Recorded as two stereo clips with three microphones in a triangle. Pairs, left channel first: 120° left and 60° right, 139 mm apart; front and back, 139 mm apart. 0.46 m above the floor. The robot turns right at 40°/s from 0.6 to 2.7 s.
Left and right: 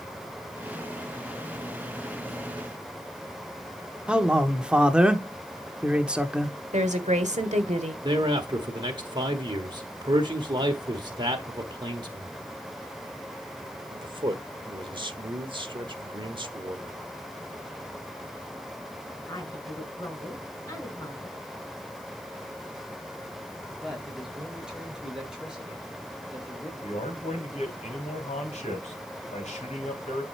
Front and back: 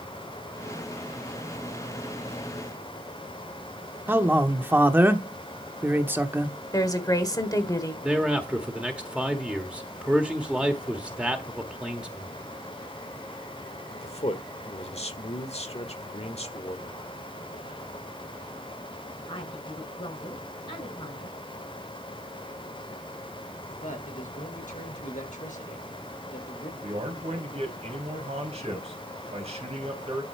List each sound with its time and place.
4.1 s a man speaking: 130° right, 0.9 m
6.7 s a woman speaking: 60° right, 1.4 m
8.0 s a man speaking: 100° right, 1.1 m
13.9 s a man speaking: 20° right, 1.1 m
19.3 s a woman speaking: 50° left, 5 m
23.8 s a man speaking: 25° left, 6 m
26.8 s a man speaking: 145° left, 3.5 m